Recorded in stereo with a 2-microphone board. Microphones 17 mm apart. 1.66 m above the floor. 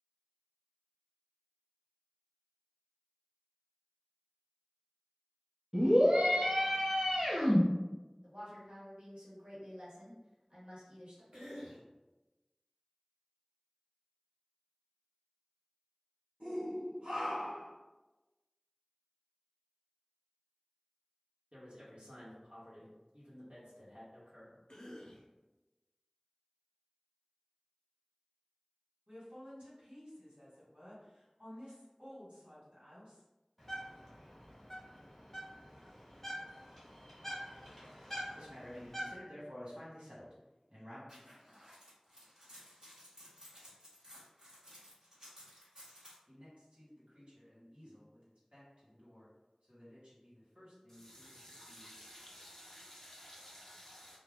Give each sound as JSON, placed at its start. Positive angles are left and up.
{"t": 5.7, "sound": "a scream", "side_deg": -45, "distance_m": 0.6}
{"t": 8.2, "sound": "a woman speaking", "side_deg": -60, "distance_m": 1.1}
{"t": 11.3, "sound": "a cough", "side_deg": -65, "distance_m": 1.4}
{"t": 16.4, "sound": "a shout", "side_deg": -80, "distance_m": 1.3}
{"t": 21.5, "sound": "a man speaking", "side_deg": -65, "distance_m": 0.9}
{"t": 24.7, "sound": "a cough", "side_deg": 45, "distance_m": 0.6}
{"t": 29.1, "sound": "a woman speaking", "side_deg": -80, "distance_m": 1.4}
{"t": 33.6, "sound": "a bird", "side_deg": 0, "distance_m": 1.4}
{"t": 38.4, "sound": "a man speaking", "side_deg": -70, "distance_m": 1.5}
{"t": 41.1, "sound": "a zipper", "side_deg": -30, "distance_m": 1.3}
{"t": 46.3, "sound": "a man speaking", "side_deg": -75, "distance_m": 1.3}
{"t": 50.9, "sound": "a running tap", "side_deg": 20, "distance_m": 0.6}